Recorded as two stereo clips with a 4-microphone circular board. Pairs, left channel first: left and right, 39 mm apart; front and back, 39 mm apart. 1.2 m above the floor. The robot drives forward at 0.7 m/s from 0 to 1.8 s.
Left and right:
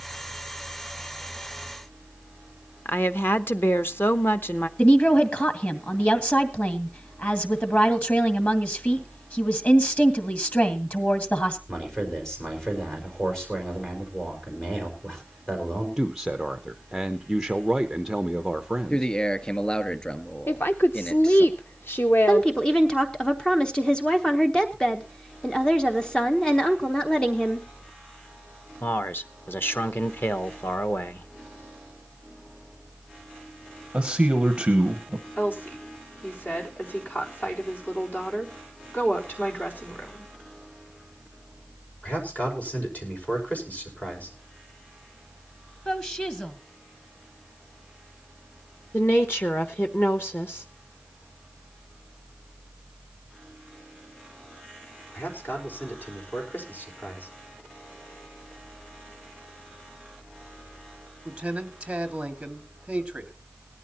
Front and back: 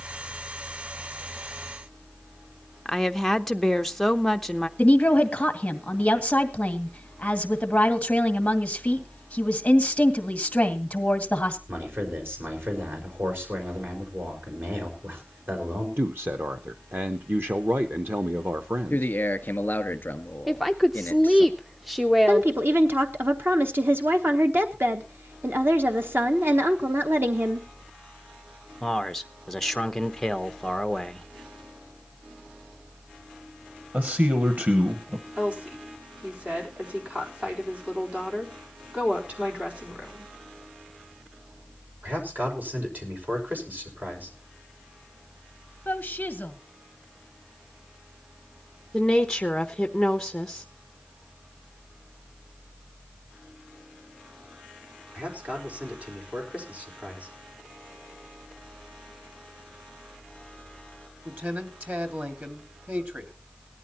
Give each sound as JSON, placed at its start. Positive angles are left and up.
{"t": 2.9, "sound": "a woman speaking", "azimuth_deg": 80, "distance_m": 0.8}
{"t": 4.8, "sound": "a woman speaking", "azimuth_deg": 55, "distance_m": 2.0}
{"t": 11.7, "sound": "a man speaking", "azimuth_deg": 170, "distance_m": 4.0}
{"t": 16.0, "sound": "a man speaking", "azimuth_deg": -170, "distance_m": 0.7}
{"t": 18.9, "sound": "a man speaking", "azimuth_deg": 30, "distance_m": 1.5}
{"t": 20.5, "sound": "a woman speaking", "azimuth_deg": 90, "distance_m": 0.7}
{"t": 22.3, "sound": "a woman speaking", "azimuth_deg": 160, "distance_m": 1.0}
{"t": 28.8, "sound": "a man speaking", "azimuth_deg": 80, "distance_m": 1.0}
{"t": 33.9, "sound": "a man speaking", "azimuth_deg": -145, "distance_m": 1.2}
{"t": 35.4, "sound": "a woman speaking", "azimuth_deg": 120, "distance_m": 4.0}
{"t": 42.0, "sound": "a man speaking", "azimuth_deg": 140, "distance_m": 5.5}
{"t": 45.9, "sound": "a woman speaking", "azimuth_deg": 40, "distance_m": 1.0}
{"t": 48.9, "sound": "a woman speaking", "azimuth_deg": 75, "distance_m": 1.0}
{"t": 55.1, "sound": "a man speaking", "azimuth_deg": 125, "distance_m": 4.5}
{"t": 61.2, "sound": "a man speaking", "azimuth_deg": -150, "distance_m": 2.0}